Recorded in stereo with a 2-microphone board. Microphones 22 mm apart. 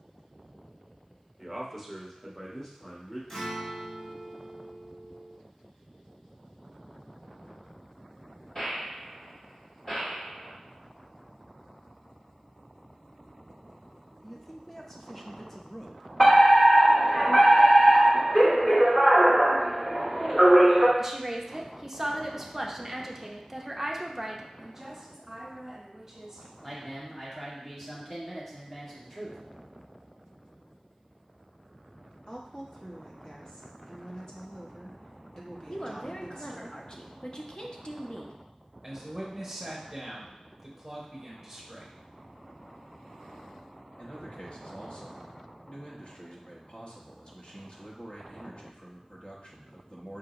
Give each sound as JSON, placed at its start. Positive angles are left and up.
{"t": 1.4, "sound": "a man speaking", "side_deg": -10, "distance_m": 0.8}
{"t": 3.3, "sound": "a guitar", "side_deg": 30, "distance_m": 1.8}
{"t": 8.6, "sound": "a gunshot", "side_deg": 25, "distance_m": 1.9}
{"t": 14.2, "sound": "a man speaking", "side_deg": 15, "distance_m": 0.6}
{"t": 16.2, "sound": "a fire alarm", "side_deg": 25, "distance_m": 1.7}
{"t": 21.0, "sound": "a woman speaking", "side_deg": -10, "distance_m": 0.6}
{"t": 24.6, "sound": "a woman speaking", "side_deg": -15, "distance_m": 1.9}
{"t": 26.6, "sound": "a man speaking", "side_deg": 20, "distance_m": 1.4}
{"t": 32.3, "sound": "a woman speaking", "side_deg": 35, "distance_m": 0.9}
{"t": 35.7, "sound": "a woman speaking", "side_deg": 35, "distance_m": 0.5}
{"t": 38.8, "sound": "a man speaking", "side_deg": -10, "distance_m": 1.2}
{"t": 44.0, "sound": "a man speaking", "side_deg": 50, "distance_m": 0.9}